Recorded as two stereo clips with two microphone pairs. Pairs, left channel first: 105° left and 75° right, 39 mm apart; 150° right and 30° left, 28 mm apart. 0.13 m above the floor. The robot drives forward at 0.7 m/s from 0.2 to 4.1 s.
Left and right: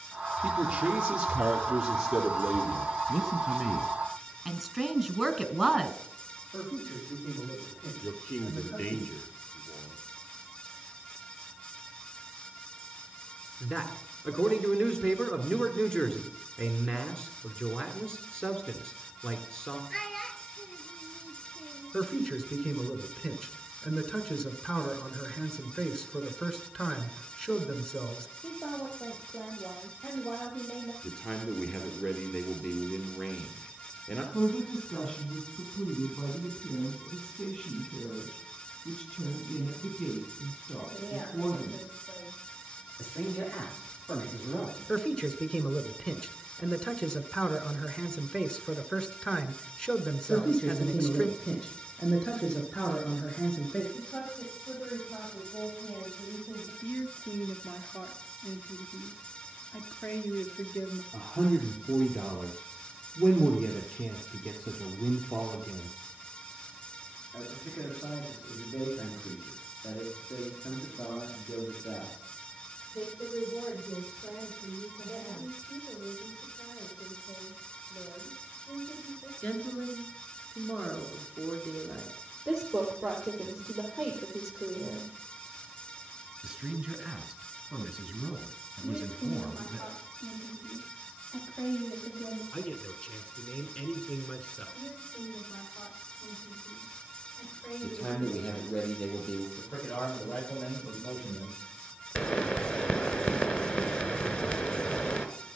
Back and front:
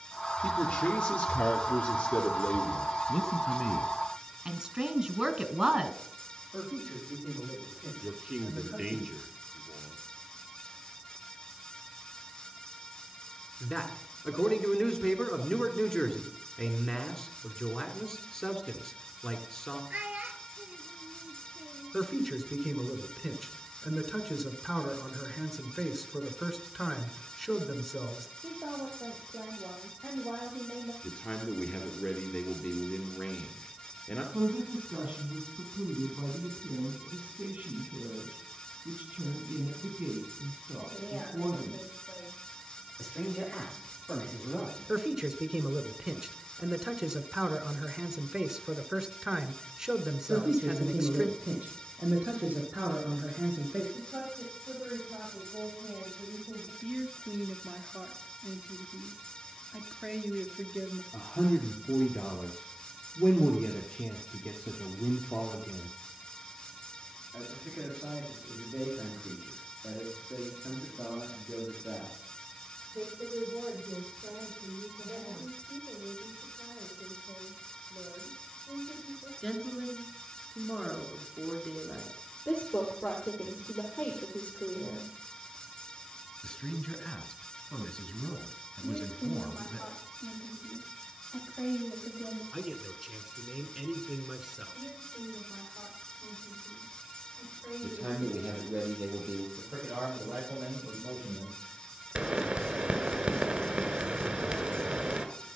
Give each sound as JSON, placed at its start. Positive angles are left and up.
{"t": 0.4, "sound": "a man speaking", "azimuth_deg": -125, "distance_m": 2.0}
{"t": 3.1, "sound": "a man speaking", "azimuth_deg": -165, "distance_m": 1.0}
{"t": 4.5, "sound": "a woman speaking", "azimuth_deg": 20, "distance_m": 1.2}
{"t": 6.5, "sound": "a man speaking", "azimuth_deg": 115, "distance_m": 9.0}
{"t": 8.0, "sound": "a man speaking", "azimuth_deg": 100, "distance_m": 2.0}
{"t": 13.6, "sound": "a man speaking", "azimuth_deg": 165, "distance_m": 2.0}
{"t": 19.9, "sound": "a child speaking", "azimuth_deg": 35, "distance_m": 2.0}
{"t": 21.9, "sound": "a man speaking", "azimuth_deg": 145, "distance_m": 1.8}
{"t": 28.4, "sound": "a woman speaking", "azimuth_deg": 45, "distance_m": 5.5}
{"t": 31.0, "sound": "a man speaking", "azimuth_deg": 175, "distance_m": 2.0}
{"t": 34.3, "sound": "a woman speaking", "azimuth_deg": 50, "distance_m": 4.0}
{"t": 40.8, "sound": "a woman speaking", "azimuth_deg": 125, "distance_m": 6.5}
{"t": 43.0, "sound": "a man speaking", "azimuth_deg": 140, "distance_m": 9.0}
{"t": 44.9, "sound": "a man speaking", "azimuth_deg": 80, "distance_m": 1.1}
{"t": 50.3, "sound": "a man speaking", "azimuth_deg": 45, "distance_m": 5.0}
{"t": 53.9, "sound": "a woman speaking", "azimuth_deg": 60, "distance_m": 4.5}
{"t": 56.8, "sound": "a woman speaking", "azimuth_deg": 120, "distance_m": 1.7}
{"t": 61.1, "sound": "a man speaking", "azimuth_deg": 170, "distance_m": 2.0}
{"t": 67.3, "sound": "a man speaking", "azimuth_deg": 105, "distance_m": 5.5}
{"t": 72.9, "sound": "a woman speaking", "azimuth_deg": 80, "distance_m": 8.5}
{"t": 75.1, "sound": "a woman speaking", "azimuth_deg": 70, "distance_m": 3.5}
{"t": 79.4, "sound": "a woman speaking", "azimuth_deg": 140, "distance_m": 2.0}
{"t": 82.5, "sound": "a woman speaking", "azimuth_deg": -165, "distance_m": 3.0}
{"t": 86.4, "sound": "a man speaking", "azimuth_deg": -140, "distance_m": 2.0}
{"t": 88.8, "sound": "a woman speaking", "azimuth_deg": 145, "distance_m": 9.0}
{"t": 92.5, "sound": "a man speaking", "azimuth_deg": 100, "distance_m": 1.2}
{"t": 94.7, "sound": "a woman speaking", "azimuth_deg": 75, "distance_m": 8.0}
{"t": 97.8, "sound": "a man speaking", "azimuth_deg": 45, "distance_m": 4.5}
{"t": 99.6, "sound": "a man speaking", "azimuth_deg": 75, "distance_m": 10.0}
{"t": 102.2, "sound": "a pop", "azimuth_deg": 65, "distance_m": 1.7}